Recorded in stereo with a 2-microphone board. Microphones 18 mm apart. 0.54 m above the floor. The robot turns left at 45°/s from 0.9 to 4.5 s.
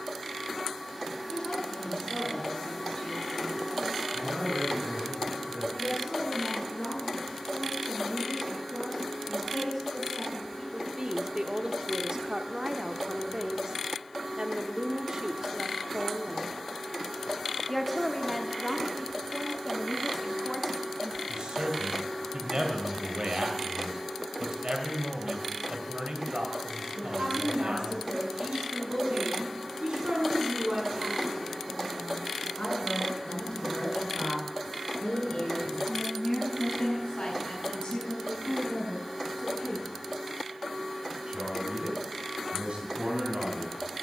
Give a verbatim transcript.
The oldest wood is cut right out from the base, and the blooming shoots left whole length. The artilleryman dropped the flint and the music in court and certainly he never moved away afterwards, but every moment a burning drop from his tongue. After the massacre, each single day, he struggled to do what happened. I went from the very top, blue ears, and the near missing excitement and super cool. Shall I read it? Miss Corner nodded.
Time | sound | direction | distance
1.3 | a woman speaking | 120° left | 5.5 m
4.1 | a man speaking | 75° right (ahead or behind) | 7 m
5.8 | a woman speaking | 45° left (ahead or behind) | 4.5 m
10.7 | a woman speaking | 45° right (ahead or behind) | 0.9 m
17.7 | a woman speaking | 10° left (ahead or behind) | 1.0 m
21.3 | a man speaking | 60° right (ahead or behind) | 2.5 m
26.9 | a woman speaking | 80° right | 6 m
32.6 | a woman speaking | 80° left | 6.5 m
35.9 | a woman speaking | 65° left (ahead or behind) | 5.5 m
38.5 | a woman speaking | 35° left (ahead or behind) | 4.5 m
41.3 | a man speaking | 80° right | 3.5 m